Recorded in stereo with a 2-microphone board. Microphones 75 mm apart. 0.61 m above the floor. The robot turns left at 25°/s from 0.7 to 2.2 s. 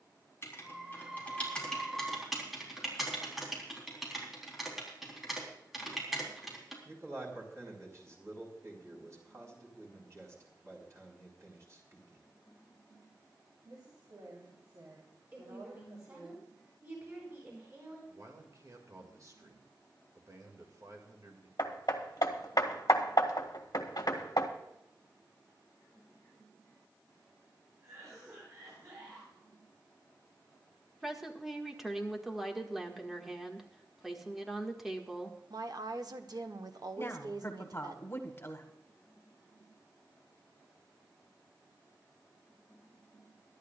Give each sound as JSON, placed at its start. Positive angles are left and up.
{"t": 0.4, "sound": "writing", "side_deg": 35, "distance_m": 4.0}
{"t": 6.8, "sound": "a man speaking", "side_deg": -40, "distance_m": 4.5}
{"t": 13.7, "sound": "a woman speaking", "side_deg": -65, "distance_m": 3.5}
{"t": 15.3, "sound": "a woman speaking", "side_deg": -35, "distance_m": 9.5}
{"t": 18.1, "sound": "a man speaking", "side_deg": -50, "distance_m": 2.5}
{"t": 21.6, "sound": "hammering", "side_deg": 60, "distance_m": 1.7}
{"t": 27.8, "sound": "a cough", "side_deg": -50, "distance_m": 10.0}
{"t": 31.0, "sound": "a woman speaking", "side_deg": -5, "distance_m": 1.7}
{"t": 35.5, "sound": "a woman speaking", "side_deg": -60, "distance_m": 1.3}
{"t": 37.0, "sound": "a woman speaking", "side_deg": 35, "distance_m": 1.7}